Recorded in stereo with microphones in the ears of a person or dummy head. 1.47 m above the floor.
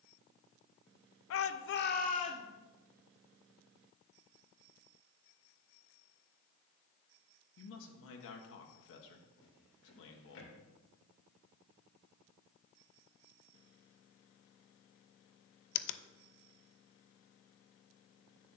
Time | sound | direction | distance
1.3 | a shout | 65° left (ahead or behind) | 0.7 m
7.6 | a man speaking | 70° left (ahead or behind) | 1.6 m
9.4 | a drawer | 70° left (ahead or behind) | 2 m
15.8 | a finger snap | 60° left (ahead or behind) | 0.5 m